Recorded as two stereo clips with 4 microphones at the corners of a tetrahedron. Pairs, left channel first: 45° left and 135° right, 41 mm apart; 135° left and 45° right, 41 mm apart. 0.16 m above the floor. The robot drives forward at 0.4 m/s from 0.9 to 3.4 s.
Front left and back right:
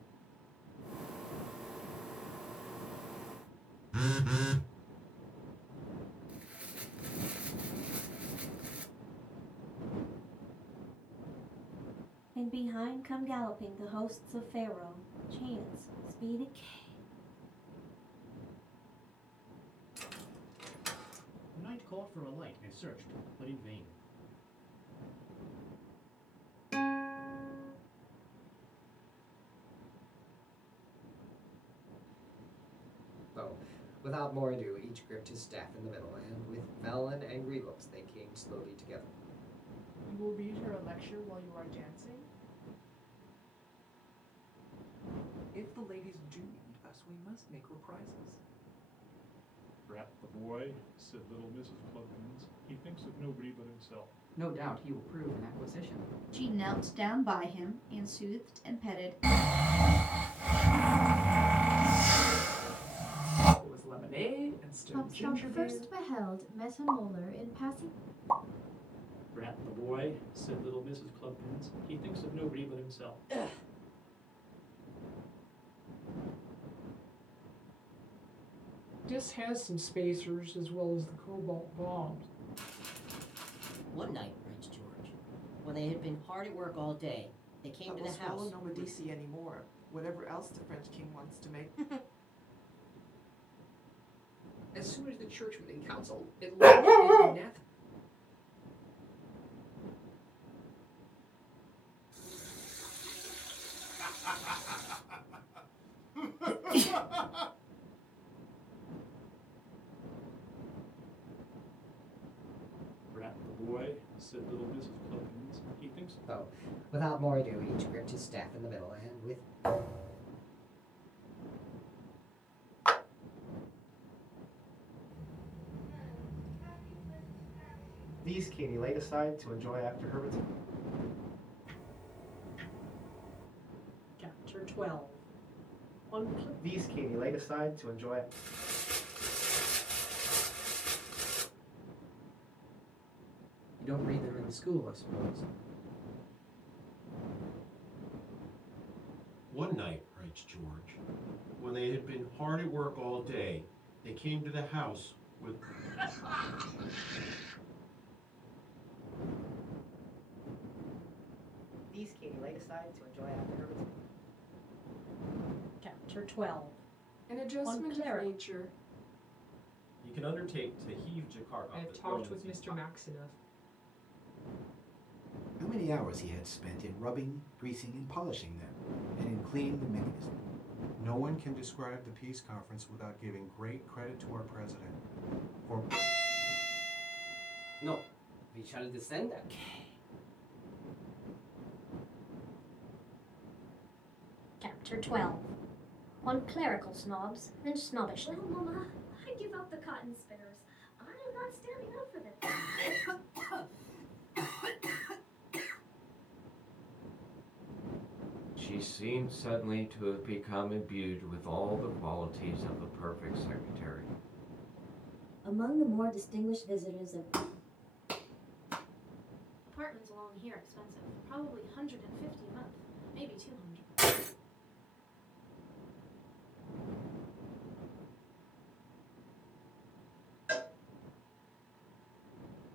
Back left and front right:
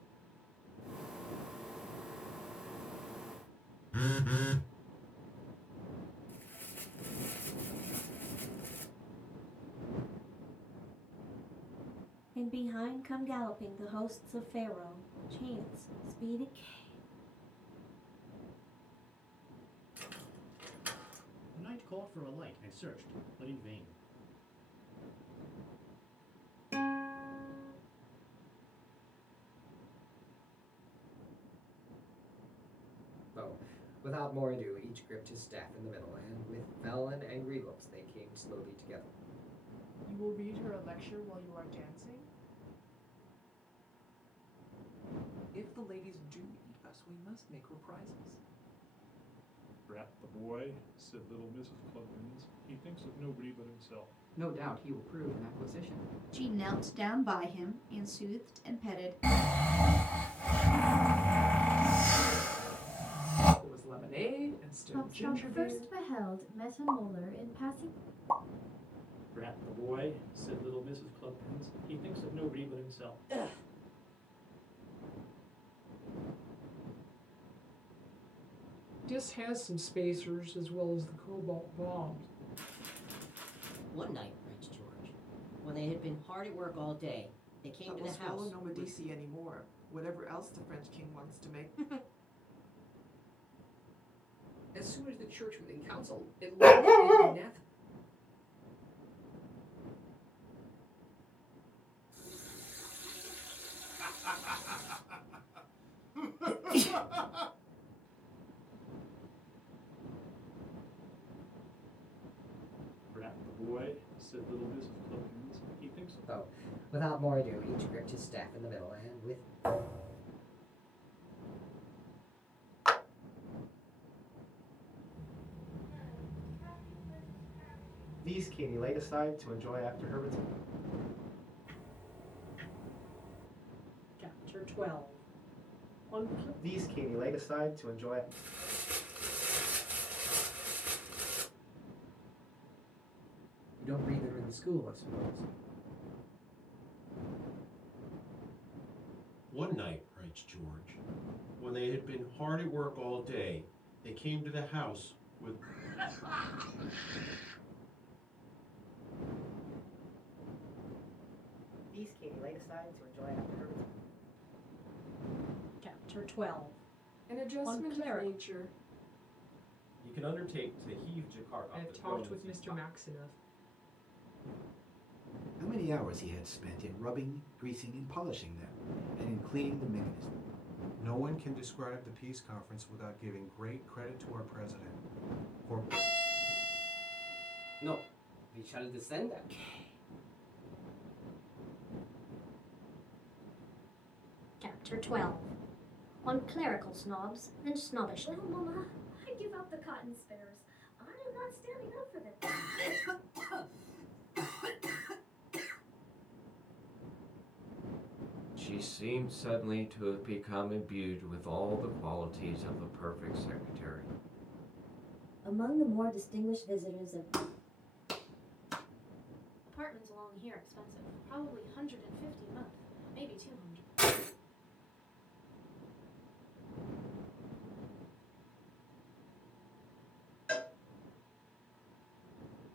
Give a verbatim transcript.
And behind come galloping the hosts of Pharaoh, Chance, Speedy K. The knight called for a light and searched, but in vain. Oh, without more ado, each gripped his staff in the middle, and with fell and angry looks they came slowly together. You will read her a lecture while you are dancing? If the ladies do need us, we must make reprisals. Drat the boy, said little Missus Pluggins. He thinks of nobody but himself. No doubt he will prove an acquisition. She knelt down by him and soothed and petted. There was lemonade and stone gingerbread. First beheld Meta Molar in passing. Drat the boy, said little Missus Clubpins. He thinks of nobody but himself. Ugh. This has some spacers as well as the cobalt bombs. One night, Prince George, when they had been hard at work all day, they came to the house. No Medici anymore. Whatever else the French king wants to make. As soon as the church was in council, it looked anathema. Rat the boy, said little Missus Clubpins. He thinks so. Oh, without more ado, each gripped his staff in the middle, and with... These Katie laid aside to enjoy after her return. Chapter twelve. On These Katie laid aside to enjoy. You don't read them in the school, I suppose. One night, writes George, when they had been hard at work all day, they came to the house with... These Katie laid aside to enjoy after her return. Chapter twelve. An adjustment of nature. You can undertake to heave Jakar up. I have talked with Mister Maxineff. How many hours he had spent in rubbing, greasing, and polishing them, and in cleaning the mechanism. No one can describe the peace conference without giving great credit to our president. For no, we shall descend. Okay. Chapter twelve. On clerical snobs and snobbishness. Well, Mama, I give up the cotton spinners. I am not standing up for them. She seemed suddenly to have become imbued with all the qualities of a perfect secretary. Among the more distinguished visitors of... Apartments along here expensive. Probably one hundred fifty a month. Maybe two hundred.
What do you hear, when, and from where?
3.9 s a phone buzzing: 160° left, 0.7 m
6.3 s tearing paper: 170° left, 0.6 m
12.3 s a woman speaking: 145° right, 1.7 m
16.6 s whispering: 120° left, 1.4 m
20.0 s keys jangling: 45° right, 1.2 m
21.6 s a man speaking: 25° left, 1.9 m
26.7 s a guitar: 30° right, 0.8 m
33.4 s a man speaking: 60° right, 1.4 m
40.1 s a woman speaking: 150° right, 1.0 m
45.5 s a woman speaking: 175° right, 1.7 m
49.9 s a man speaking: 135° right, 1.2 m
54.4 s a man speaking: 10° right, 1.4 m
56.3 s a woman speaking: 110° right, 1.2 m
59.2 s snoring: 170° left, 2.5 m
63.6 s a woman speaking: 95° right, 1.4 m
64.9 s a woman speaking: 115° left, 1.5 m
66.9 s a pop: 80° right, 0.8 m
69.3 s a man speaking: 25° right, 2 m
73.3 s a gasp: 20° right, 2 m
79.1 s a woman speaking: 110° right, 1.5 m
82.6 s a rattle: 30° right, 1.3 m
83.9 s a man speaking: 115° left, 1.1 m
87.9 s a woman speaking: straight ahead, 1.1 m
91.8 s a giggle: 120° left, 0.7 m
94.7 s a man speaking: 10° right, 2.5 m
96.6 s a dog barking: 175° right, 1.2 m
102.1 s a running tap: 20° right, 1.9 m
104.0 s laughter: 10° right, 1.1 m
106.5 s a sneeze: 110° right, 1.2 m
113.1 s a man speaking: 65° right, 1.4 m
116.3 s a man speaking: 115° left, 1.5 m
119.6 s a thud: 20° right, 1.4 m
122.8 s a clap: 60° left, 1.1 m
125.1 s a child speaking: 145° left, 2 m
128.2 s a man speaking: 80° left, 1.7 m
131.7 s ticking: 35° right, 2 m
134.2 s a woman speaking: 45° right, 2.5 m
136.6 s a man speaking: 130° right, 1.8 m
138.3 s tearing paper: 20° right, 2.5 m
143.8 s a man speaking: 50° right, 2.5 m
149.5 s a man speaking: 165° right, 2 m
155.6 s a cough: 55° right, 2.5 m
161.9 s a man speaking: 160° left, 1.9 m
165.8 s a woman speaking: 145° right, 1.2 m
167.3 s a woman speaking: 35° right, 2.5 m
170.0 s a man speaking: 15° right, 2.5 m
171.7 s a woman speaking: straight ahead, 2 m
175.6 s a man speaking: straight ahead, 1.2 m
181.0 s a man speaking: 85° left, 1.0 m
185.9 s a violin: 55° right, 1.8 m
187.8 s a man speaking: straight ahead, 1.8 m
189.5 s whispering: 15° right, 1.0 m
194.6 s a woman speaking: 80° left, 1.1 m
198.2 s a woman speaking: 10° right, 2.5 m
202.4 s a cough: 15° left, 2.0 m
208.6 s a man speaking: 35° left, 1.3 m
215.4 s a woman speaking: 160° left, 2 m
217.3 s a clap: 125° right, 1.7 m
219.7 s a woman speaking: 175° left, 2.5 m
224.0 s a gunshot: 145° left, 1.4 m
230.5 s a cowbell: 170° right, 3 m